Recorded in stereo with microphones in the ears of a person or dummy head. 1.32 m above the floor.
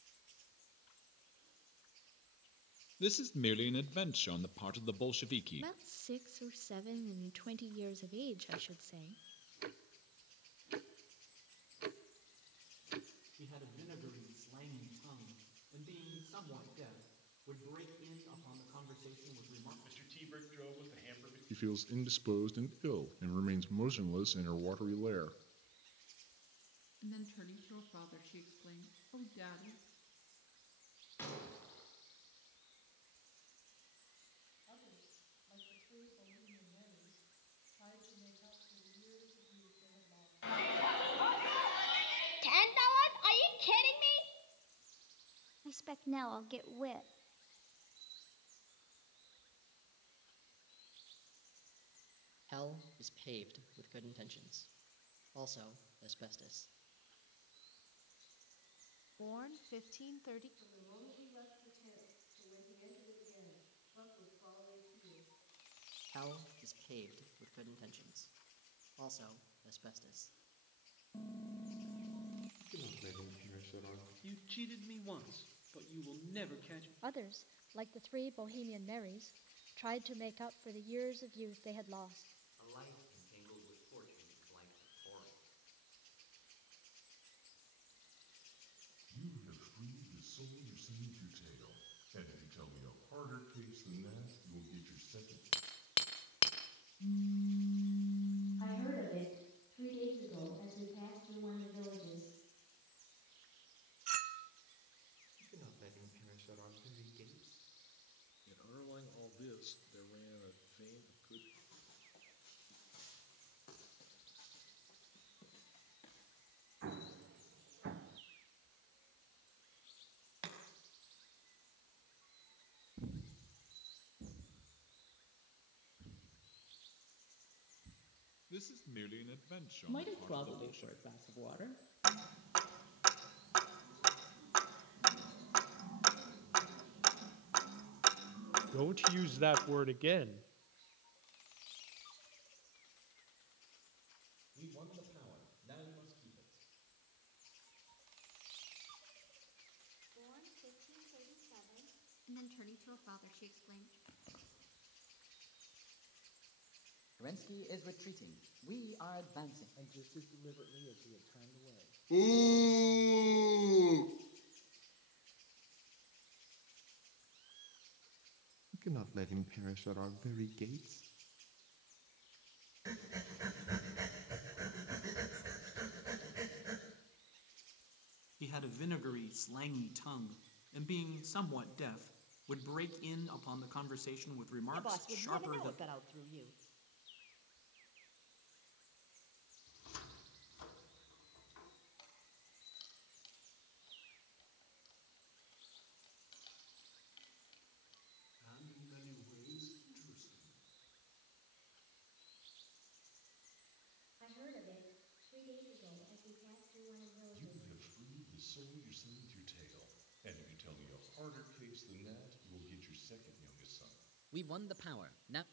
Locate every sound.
3.0 s a man speaking: 35° left (ahead or behind), 0.7 m
5.6 s a woman speaking: 45° right (ahead or behind), 0.7 m
8.5 s ticking: 50° right (ahead or behind), 0.8 m
13.4 s a man speaking: 50° right (ahead or behind), 5.5 m
19.8 s a man speaking: centre (ahead or behind), 7.5 m
21.5 s a man speaking: 35° right (ahead or behind), 0.6 m
27.0 s a woman speaking: 70° left (ahead or behind), 1.7 m
31.2 s breaking glass: 15° left (ahead or behind), 8 m
34.7 s a woman speaking: 25° left (ahead or behind), 9 m
40.4 s a shout: 60° left (ahead or behind), 8 m
42.4 s a shout: 80° left, 1.4 m
45.6 s a woman speaking: 5° right (ahead or behind), 0.7 m
52.5 s a man speaking: 40° right (ahead or behind), 1.5 m
59.2 s a woman speaking: 70° left (ahead or behind), 0.8 m
60.6 s a woman speaking: 80° left, 9.5 m
66.1 s a man speaking: 75° right (ahead or behind), 1.9 m
71.1 s typing on a keyboard: 15° left (ahead or behind), 0.8 m
72.6 s a man speaking: 50° left (ahead or behind), 3 m
74.2 s a man speaking: 5° left (ahead or behind), 3 m
77.0 s a woman speaking: 20° right (ahead or behind), 0.6 m
82.6 s a man speaking: 80° left, 6 m
89.1 s a man speaking: 80° right, 5 m
95.5 s hammering: 25° left (ahead or behind), 1.5 m
97.0 s a pop: 75° left (ahead or behind), 0.8 m
98.6 s a woman speaking: 25° left (ahead or behind), 9.5 m
104.1 s a clink: 45° right (ahead or behind), 0.9 m
105.4 s a man speaking: 50° right (ahead or behind), 5 m
108.5 s a man speaking: 65° left (ahead or behind), 2 m
111.5 s running footsteps: 55° left (ahead or behind), 8 m; by 116.5 s 30° left (ahead or behind), 7.5 m
116.8 s an explosion: 55° right (ahead or behind), 0.9 m
120.4 s chopping: 35° right (ahead or behind), 6 m
123.0 s breathing: 60° right (ahead or behind), 1.6 m
128.5 s a man speaking: 50° left (ahead or behind), 1.1 m
129.9 s a man speaking: 35° left (ahead or behind), 1.6 m
132.0 s ticking: 75° right (ahead or behind), 1.3 m
138.7 s a woman speaking: 45° right (ahead or behind), 0.5 m
144.6 s a man speaking: 30° right (ahead or behind), 6 m
150.2 s a woman speaking: 75° right (ahead or behind), 3.5 m
152.3 s a woman speaking: 80° left, 2 m
154.1 s keys jangling: 25° left (ahead or behind), 2.5 m
157.2 s a man speaking: 15° left (ahead or behind), 1.9 m
159.8 s a man speaking: 15° left (ahead or behind), 1.6 m
162.1 s a shout: 65° left (ahead or behind), 1.3 m
168.7 s a man speaking: 70° right (ahead or behind), 0.9 m
172.8 s breathing: 25° right (ahead or behind), 4 m
178.4 s a man speaking: 75° left (ahead or behind), 1.4 m
184.7 s a woman speaking: 40° right (ahead or behind), 1.5 m
189.7 s a cupboard door: 75° left (ahead or behind), 2 m
192.0 s keys jangling: 25° left (ahead or behind), 5.5 m
198.4 s a man speaking: 70° left (ahead or behind), 6 m
204.2 s a woman speaking: 40° right (ahead or behind), 7 m
207.3 s a man speaking: 50° right (ahead or behind), 6 m
214.3 s a man speaking: 60° right (ahead or behind), 0.6 m